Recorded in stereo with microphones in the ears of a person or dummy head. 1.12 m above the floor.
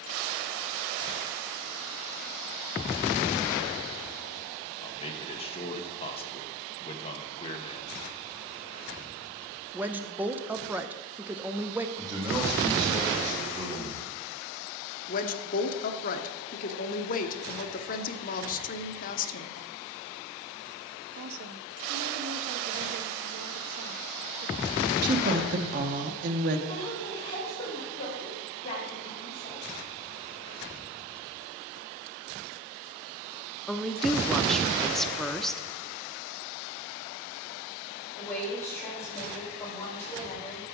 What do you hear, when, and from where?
4.8 s a man speaking: 30° left (ahead or behind), 1.1 m
9.7 s a woman speaking: 5° right (ahead or behind), 0.6 m
12.0 s a man speaking: 20° right (ahead or behind), 3 m
15.1 s a woman speaking: 45° left (ahead or behind), 0.9 m
21.1 s a woman speaking: 75° right (ahead or behind), 1.0 m
25.0 s a woman speaking: 45° right (ahead or behind), 1.1 m
26.7 s a woman speaking: 35° left (ahead or behind), 5 m
33.7 s a woman speaking: centre (ahead or behind), 0.6 m
38.2 s a woman speaking: 15° left (ahead or behind), 4 m